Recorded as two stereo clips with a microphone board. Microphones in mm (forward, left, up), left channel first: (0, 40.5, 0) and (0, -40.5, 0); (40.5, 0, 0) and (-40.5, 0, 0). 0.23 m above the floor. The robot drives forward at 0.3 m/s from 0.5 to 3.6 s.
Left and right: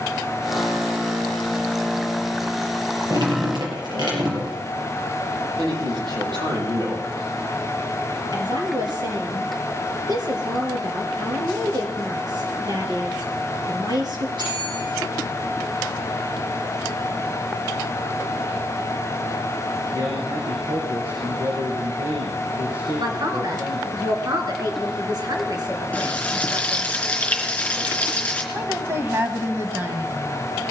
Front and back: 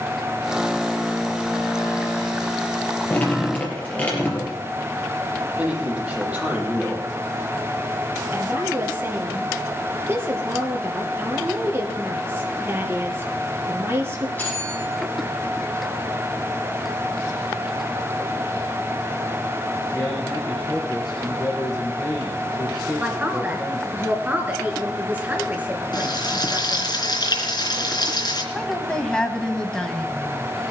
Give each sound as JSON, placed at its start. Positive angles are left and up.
{"t": 3.1, "sound": "dripping", "azimuth_deg": -65, "distance_m": 4.5}
{"t": 5.6, "sound": "a man speaking", "azimuth_deg": -105, "distance_m": 9.0}
{"t": 8.3, "sound": "a woman speaking", "azimuth_deg": -120, "distance_m": 4.0}
{"t": 14.4, "sound": "a bell", "azimuth_deg": -70, "distance_m": 10.0}
{"t": 19.9, "sound": "a man speaking", "azimuth_deg": -75, "distance_m": 4.0}
{"t": 23.0, "sound": "a man speaking", "azimuth_deg": -115, "distance_m": 3.5}
{"t": 25.9, "sound": "frying", "azimuth_deg": 15, "distance_m": 3.5}
{"t": 28.5, "sound": "a woman speaking", "azimuth_deg": -70, "distance_m": 1.3}